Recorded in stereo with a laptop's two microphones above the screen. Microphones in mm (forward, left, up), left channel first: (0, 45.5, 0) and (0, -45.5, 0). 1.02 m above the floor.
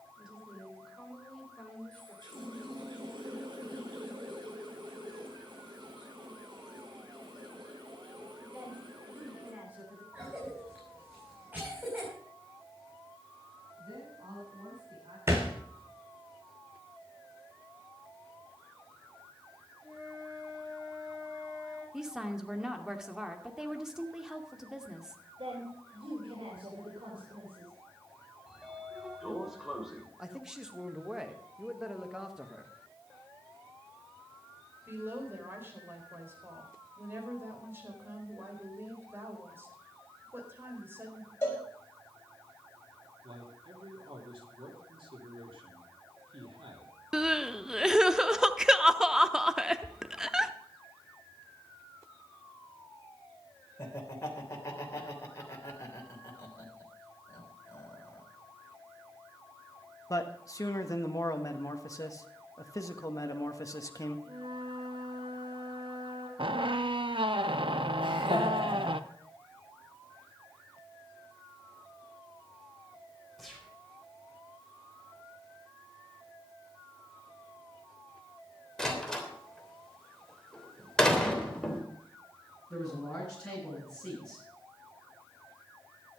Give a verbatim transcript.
Just live calmly, find the Then all at once the occupant These signs were not works of art, but they were distinctly helpful to business. Then you can answer for the consequences. Doors closing. I think she's swooned away. You had better look after her. Below there I shall likewise fall. Whenever that one shall come who I believe thou wast. What time the sun? Like every artist, what consideration he had. Oh, God! But sooner than the moral metamorphosis, a physical metamorphosis came. There was a large table with seats.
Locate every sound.
0.2 s a woman speaking: 10° right (ahead or behind), 5.5 m; by 2.5 s 20° left (ahead or behind), 3.5 m
1.9 s a running tap: 55° right (ahead or behind), 5 m
8.5 s a woman speaking: 15° right (ahead or behind), 10 m
10.1 s a cough: 20° right (ahead or behind), 5.5 m
13.8 s a woman speaking: 50° right (ahead or behind), 8.5 m
15.3 s a thud: 30° right (ahead or behind), 3.5 m
19.8 s a flute: centre (ahead or behind), 7.5 m
21.9 s a woman speaking: 5° right (ahead or behind), 2 m
25.4 s a woman speaking: 80° right, 3.5 m
28.5 s a sliding door: 5° right (ahead or behind), 2.5 m
30.2 s a man speaking: 5° right (ahead or behind), 1.2 m
34.9 s a woman speaking: 25° right (ahead or behind), 4.5 m
41.4 s a cowbell: 25° left (ahead or behind), 5 m
43.2 s a man speaking: 75° right (ahead or behind), 3 m
47.1 s crying: 5° right (ahead or behind), 0.5 m
53.8 s laughter: 30° left (ahead or behind), 3 m
60.1 s a man speaking: 35° left (ahead or behind), 1.6 m
64.2 s a flute: 60° right (ahead or behind), 4.5 m
66.4 s a squeak: 70° right (ahead or behind), 0.6 m
68.0 s laughter: 75° right (ahead or behind), 4.5 m
73.4 s a gunshot: centre (ahead or behind), 5 m
78.8 s a door slam: 5° left (ahead or behind), 3 m
82.7 s a man speaking: 10° left (ahead or behind), 9 m